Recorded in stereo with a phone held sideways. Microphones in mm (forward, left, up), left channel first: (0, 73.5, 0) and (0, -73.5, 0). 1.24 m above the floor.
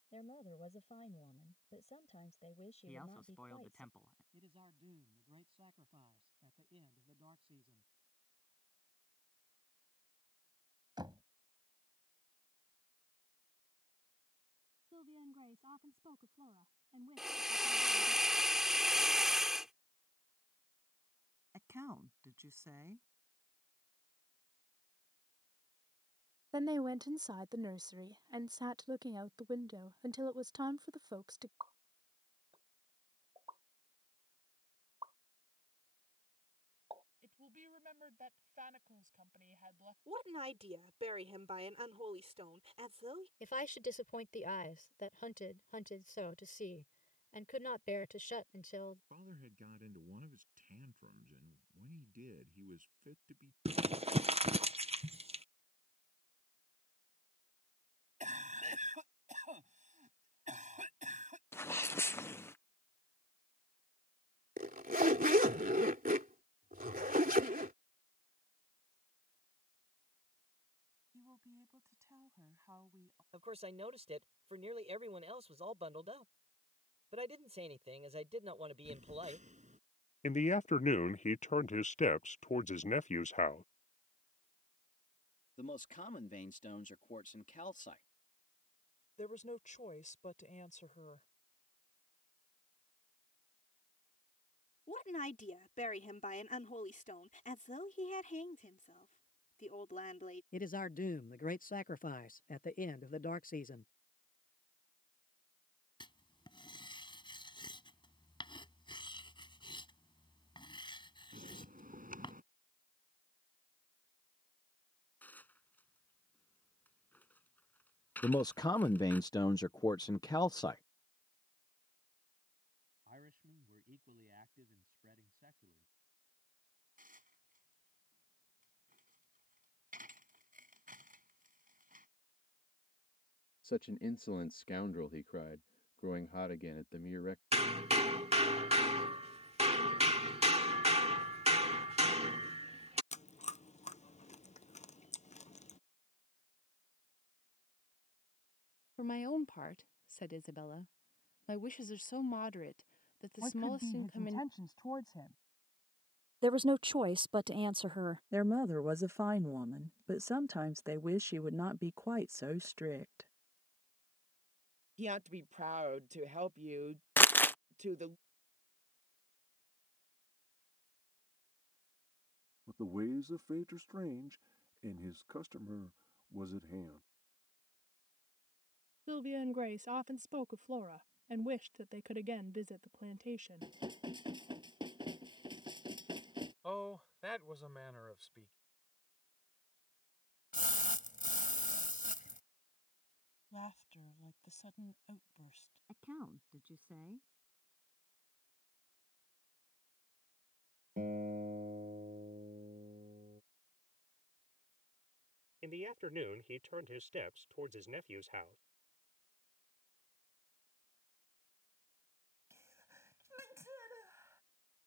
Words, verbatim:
Their mother was a fine woman, but sometimes they wish she he would not be quite... He also spoiled the temple. It is our doom, the great sacrifice at the end of the dark season. Sylvia and Grace often spoke of Flora, and wished... Account, did you say? Then they went inside the nursery and sat looking out the window until it was time for the folks to go. It will be remembered that Fanicles Company had left... What an idea! Bury him by an unholy stone, as though... If I should disappoint the eyes that hunted, hunted so to see, and could not bear to shut until... Father had got into one of his tantrums, and when he did, he was fit to be... You will be able to tell her how we... Of course I noticed it, for nearly everyone else was all bundled up. But I didn't say anything, as I did not want to be impolite. In the afternoon, he turned his steps towards his nephew's house. The most common vein stones are quartz and calcite. There was no choice but to answer her. What an idea! Bury him by an unholy stone, as though he had hanged himself. The old landlady... It is our doom, the great sacrifice at the end of the dark season. The most common vein stones are quartz and calcite. Irishmen were equally active in spreading secularism. Such an insolent scoundrel, he cried, growing hot again at the mere rec... For my own part, said Isabella, my wishes are so moderate that the what smallest could be income his intentions towards him. There was no choice but to answer her. Their mother was a fine woman, but sometimes they wished she would not be quite so strict. He ought to be proud to help you to the... But the ways of fate are strange, and his customer was at hand. Sylvia and Grace often spoke of Flora, and wished that they could again visit the plantation. Oh, that was a manner of speaking. Laughter like the sudden outburst. Account, did you say? In the afternoon, he turned his steps towards his nephew's house.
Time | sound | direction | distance
0.1 | a woman speaking | 50° left (ahead or behind) | ?
2.9 | a man speaking | 5° left (ahead or behind) | ?
4.3 | a man speaking | 40° right (ahead or behind) | ?
11.0 | knocking | 30° right (ahead or behind) | ?
14.9 | a woman speaking | 40° right (ahead or behind) | ?
17.2 | a hiss | 5° right (ahead or behind) | ?
21.5 | a woman speaking | 15° right (ahead or behind) | ?
26.5 | a woman speaking | 30° right (ahead or behind) | ?
31.6 | a pop | 40° right (ahead or behind) | ?
37.2 | a woman speaking | 65° right (ahead or behind) | ?
40.1 | a woman speaking | 45° right (ahead or behind) | ?
43.4 | a woman speaking | 65° left (ahead or behind) | ?
49.1 | a man speaking | 65° right (ahead or behind) | ?
53.6 | crumpling | 45° right (ahead or behind) | ?
58.2 | a cough | 55° right (ahead or behind) | ?
61.5 | a sneeze | 15° left (ahead or behind) | ?
64.6 | a zipper | 70° right (ahead or behind) | ?
71.1 | a woman speaking | 20° right (ahead or behind) | ?
73.3 | a man speaking | 45° right (ahead or behind) | ?
78.8 | a phone buzzing | 55° right (ahead or behind) | ?
80.2 | a man speaking | 55° left (ahead or behind) | ?
85.6 | a man speaking | 60° left (ahead or behind) | ?
89.2 | a woman speaking | 55° left (ahead or behind) | ?
94.9 | a woman speaking | 60° left (ahead or behind) | ?
100.5 | a man speaking | 70° left (ahead or behind) | ?
106.0 | writing | 30° left (ahead or behind) | ?
111.3 | a bell | 70° right (ahead or behind) | ?
115.2 | dishes clattering | 10° left (ahead or behind) | ?
118.2 | a man speaking | 25° left (ahead or behind) | ?
123.1 | a man speaking | 75° right (ahead or behind) | ?
127.0 | dishes clattering | 70° right (ahead or behind) | ?
133.6 | a man speaking | 75° left (ahead or behind) | ?
137.5 | hammering | 45° right (ahead or behind) | ?
143.1 | chewing | 50° left (ahead or behind) | ?
149.0 | a woman speaking | 65° left (ahead or behind) | ?
153.4 | a woman speaking | 25° left (ahead or behind) | ?
156.4 | a woman speaking | 35° right (ahead or behind) | ?
158.3 | a woman speaking | 20° right (ahead or behind) | ?
165.0 | a woman speaking | 55° right (ahead or behind) | ?
167.2 | crumpling | 15° left (ahead or behind) | ?
172.7 | a man speaking | 25° right (ahead or behind) | ?
179.1 | a woman speaking | 55° right (ahead or behind) | ?
183.6 | dishes clattering | 30° right (ahead or behind) | ?
186.6 | a man speaking | centre (ahead or behind) | ?
190.5 | a splash | 65° left (ahead or behind) | ?
193.5 | a woman speaking | 50° left (ahead or behind) | ?
195.9 | a woman speaking | 10° right (ahead or behind) | ?
201.0 | a guitar | 70° right (ahead or behind) | ?
205.6 | a man speaking | 55° right (ahead or behind) | ?
212.5 | a sneeze | 20° right (ahead or behind) | ?